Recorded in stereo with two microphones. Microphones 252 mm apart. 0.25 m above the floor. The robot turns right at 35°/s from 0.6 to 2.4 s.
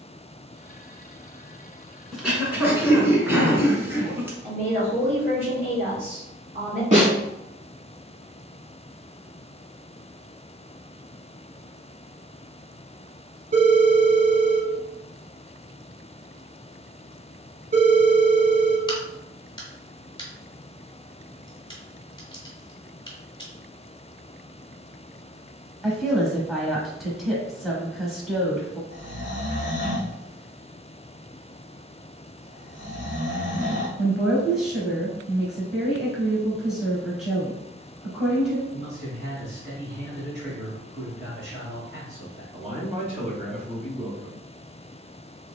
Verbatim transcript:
And may the Holy Virgin aid us. Amen. I feel as if I ought to tip some custode for... When boiled with sugar, it makes a very agreeable preserver jelly. According to... You must have had a steady hand at a trigger who would have got a shot off half so fast. A line by telegraph will be welcome.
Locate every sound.
2.1 s throat clearing: centre (ahead or behind), 1.1 m; by 4.3 s 10° right (ahead or behind), 1.1 m
4.4 s a woman speaking: 30° right (ahead or behind), 1.7 m
6.9 s a snare drum: 30° right (ahead or behind), 1.7 m
13.5 s a phone ringing: 35° right (ahead or behind), 1.2 m
18.9 s a crack: 20° left (ahead or behind), 1.1 m
25.8 s a woman speaking: centre (ahead or behind), 1.1 m
28.9 s snoring: 80° right, 1.7 m
34.0 s a woman speaking: 5° right (ahead or behind), 1.5 m
38.7 s a man speaking: 45° right (ahead or behind), 1.9 m
42.5 s a man speaking: 30° right (ahead or behind), 1.3 m